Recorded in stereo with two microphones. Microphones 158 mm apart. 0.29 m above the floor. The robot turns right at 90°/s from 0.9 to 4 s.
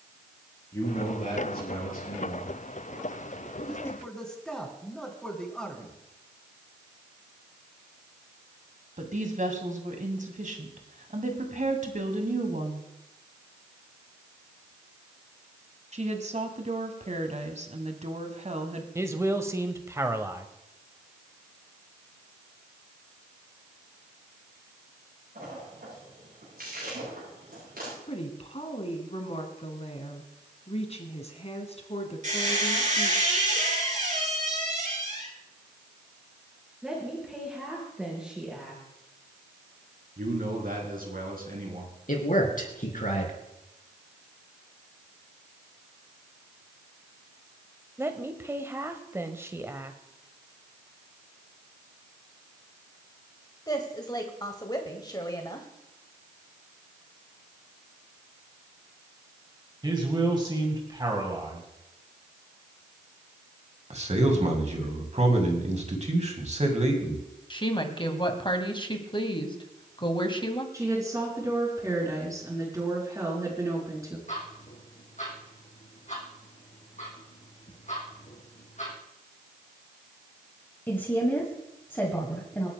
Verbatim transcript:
You know that as well as anyone. Listen for the staff, not for the army. But these vessels were insufficient, and they prepared to build a new one. She had sought the door of paradise, and the door of hell had... His will seemed paralyzed. Pretty Polly, remarked the lamb, reaching his hands toward the frozen speech. Let me pay half then, she asked. You know that as well as anyone. It worked, he cried. Let me pay half then, she asked. This is Lake Ossawippi, surely enough. His will seemed paralyzed. A sales manager of a prominent institution said lately she might give what parties she pleased, go where she liked. She had sought the door of paradise, and the door of hell had been opened to her. Is he a man? Said Barbara in a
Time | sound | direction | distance
0.7 | a man speaking | 20° left | 5 m
3.6 | a man speaking | 140° left | 2.5 m
9.0 | a woman speaking | 55° right (ahead or behind) | 2.0 m
15.9 | a woman speaking | 45° right (ahead or behind) | 1.6 m
18.9 | a man speaking | 20° right (ahead or behind) | 1.1 m
25.4 | a splash | 70° right (ahead or behind) | 8 m
28.1 | a woman speaking | 40° left (ahead or behind) | 2 m
32.2 | a squeak | 50° right (ahead or behind) | 3.5 m
36.8 | a woman speaking | 5° right (ahead or behind) | 4.5 m
40.2 | a man speaking | 65° right (ahead or behind) | 3.5 m
42.1 | a man speaking | 60° left (ahead or behind) | 3.5 m
48.0 | a woman speaking | 15° right (ahead or behind) | 1.0 m
53.7 | a woman speaking | 25° left (ahead or behind) | 1.5 m
59.8 | a man speaking | 25° right (ahead or behind) | 2 m
63.9 | a man speaking | 45° right (ahead or behind) | 2.5 m
67.5 | a woman speaking | 30° left (ahead or behind) | 1.7 m
70.7 | a woman speaking | 20° right (ahead or behind) | 4.5 m
74.3 | ticking | 50° left (ahead or behind) | 3 m
80.9 | a woman speaking | 15° left (ahead or behind) | 1.9 m